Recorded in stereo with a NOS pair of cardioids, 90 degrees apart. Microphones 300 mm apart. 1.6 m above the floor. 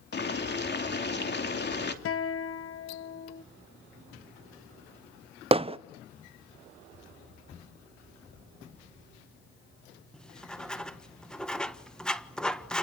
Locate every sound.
0.1 s boiling: 40° left, 3 m
2.0 s a guitar: 50° left, 1.1 m
5.5 s hammering: 20° right, 0.6 m
10.1 s writing: 5° left, 1.4 m